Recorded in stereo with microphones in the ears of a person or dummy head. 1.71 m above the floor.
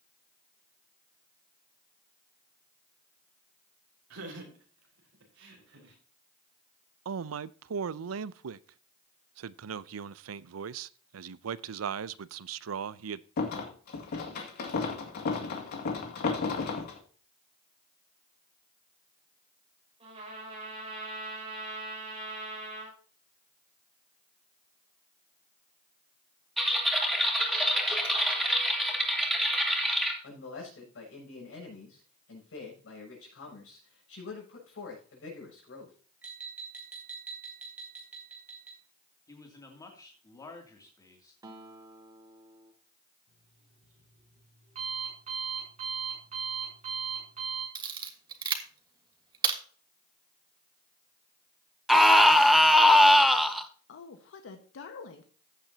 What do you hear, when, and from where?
4.1 s laughter: 75° right (ahead or behind), 2.5 m; by 6.0 s 70° right (ahead or behind), 5 m
7.0 s a man speaking: 85° right, 0.5 m
13.4 s a rattle: 55° left (ahead or behind), 2 m
20.0 s a trumpet: 35° right (ahead or behind), 6 m
26.6 s typing on a keyboard: 5° left (ahead or behind), 3 m
30.2 s a man speaking: 75° left (ahead or behind), 7 m
36.2 s tapping: 10° right (ahead or behind), 2.5 m
39.3 s a man speaking: 20° left (ahead or behind), 2.5 m
41.4 s a guitar: 20° right (ahead or behind), 1.1 m
43.3 s an alarm clock: 40° right (ahead or behind), 7.5 m
47.8 s a camera shutter: 20° right (ahead or behind), 1.5 m
51.9 s a scream: centre (ahead or behind), 1.2 m
53.9 s a woman speaking: 75° left (ahead or behind), 1.3 m